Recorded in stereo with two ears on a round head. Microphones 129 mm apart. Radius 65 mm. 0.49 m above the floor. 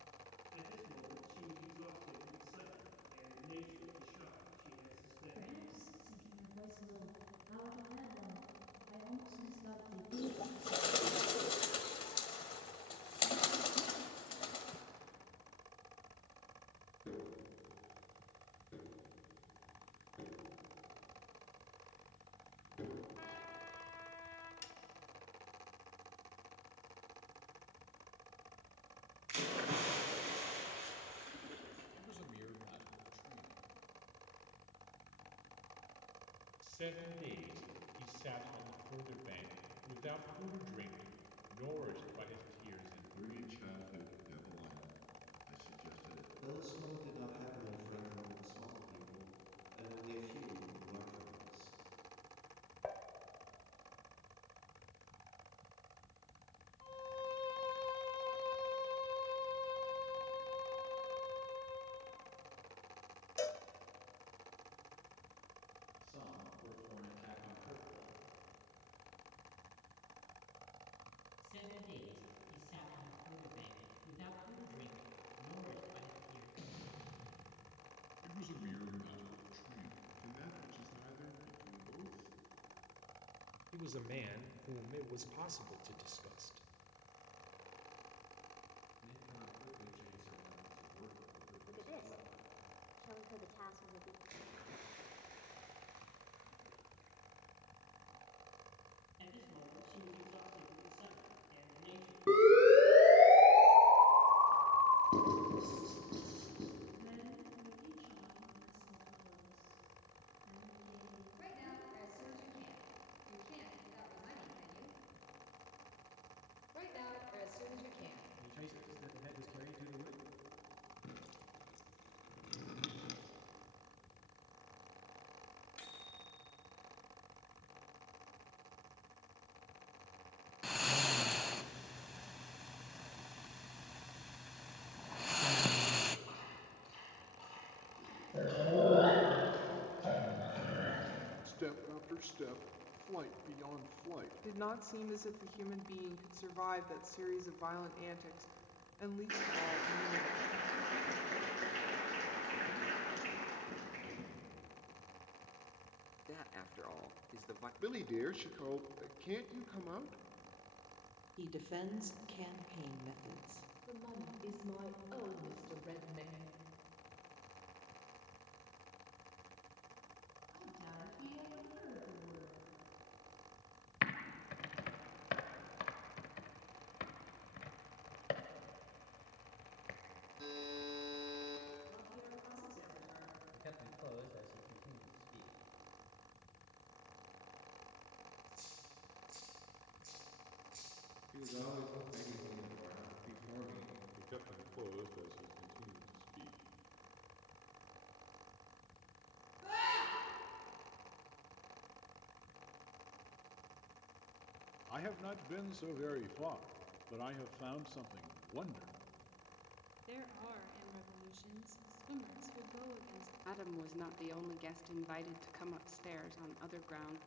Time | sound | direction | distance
0.5 | a man speaking | 25° right (ahead or behind) | 6.5 m
5.3 | a woman speaking | 65° right (ahead or behind) | 4.5 m
10.1 | a bird | 40° left (ahead or behind) | 1.6 m
17.1 | tapping | 10° left (ahead or behind) | 2.5 m
23.1 | a trumpet | 20° left (ahead or behind) | 1.7 m
24.6 | a snare drum | 15° left (ahead or behind) | 0.9 m
29.3 | a splash | 50° right (ahead or behind) | 5 m
31.9 | a man speaking | 45° left (ahead or behind) | 2 m
36.6 | a man speaking | 50° right (ahead or behind) | 2.5 m
43.1 | a man speaking | 70° left (ahead or behind) | 4 m
46.4 | a man speaking | 45° right (ahead or behind) | 6 m
52.8 | dishes clattering | 5° right (ahead or behind) | 1.2 m
56.8 | a violin | 35° left (ahead or behind) | 1.4 m
63.4 | a cowbell | 20° left (ahead or behind) | 0.6 m
66.0 | a man speaking | 50° right (ahead or behind) | 8 m
71.4 | a man speaking | 50° left (ahead or behind) | 4 m
76.6 | an explosion | 35° left (ahead or behind) | 5 m
78.2 | a man speaking | 70° left (ahead or behind) | 4 m
80.1 | a man speaking | 55° left (ahead or behind) | 5 m
83.7 | a man speaking | 55° right (ahead or behind) | 1.1 m
89.0 | a man speaking | 25° left (ahead or behind) | 5.5 m
91.7 | a woman speaking | 20° left (ahead or behind) | 1.1 m
94.2 | a splash | 60° right (ahead or behind) | 3 m
99.2 | a man speaking | 35° right (ahead or behind) | 3.5 m
102.3 | a siren | 10° right (ahead or behind) | 4.5 m
105.1 | writing | 30° right (ahead or behind) | 4.5 m
106.9 | a woman speaking | 80° right | 7 m
111.4 | a woman speaking | 10° left (ahead or behind) | 8 m
116.7 | a woman speaking | 35° left (ahead or behind) | 1.7 m
118.4 | a man speaking | 25° right (ahead or behind) | 3.5 m
121.0 | dripping | 85° left | 1.3 m
125.8 | a microwave | 10° left (ahead or behind) | 3.5 m
130.6 | snoring | centre (ahead or behind) | 0.6 m
136.3 | chewing | 5° left (ahead or behind) | 9 m
141.4 | a woman speaking | 10° right (ahead or behind) | 0.9 m
144.4 | a woman speaking | 15° left (ahead or behind) | 0.9 m
149.3 | a clap | 55° right (ahead or behind) | 5.5 m
156.3 | a man speaking | 15° left (ahead or behind) | 0.8 m
157.8 | a man speaking | 5° right (ahead or behind) | 0.8 m
161.4 | a woman speaking | 40° right (ahead or behind) | 1.1 m
163.9 | a woman speaking | 5° right (ahead or behind) | 1.8 m
170.5 | a woman speaking | 30° right (ahead or behind) | 5.5 m
174.0 | typing on a keyboard | 60° left (ahead or behind) | 1.1 m
180.4 | a buzzer | 35° right (ahead or behind) | 4.5 m
181.9 | a woman speaking | 35° left (ahead or behind) | 6 m
183.5 | a man speaking | 65° left (ahead or behind) | 1.8 m
188.5 | a dropped coin | 60° right (ahead or behind) | 9.5 m
191.3 | a man speaking | 65° right (ahead or behind) | 6.5 m
194.2 | a man speaking | 35° right (ahead or behind) | 1.3 m
199.6 | a scream | 10° right (ahead or behind) | 9 m
204.9 | a man speaking | 5° left (ahead or behind) | 0.7 m
210.1 | a woman speaking | 45° right (ahead or behind) | 1.0 m
213.4 | a woman speaking | 5° left (ahead or behind) | 0.7 m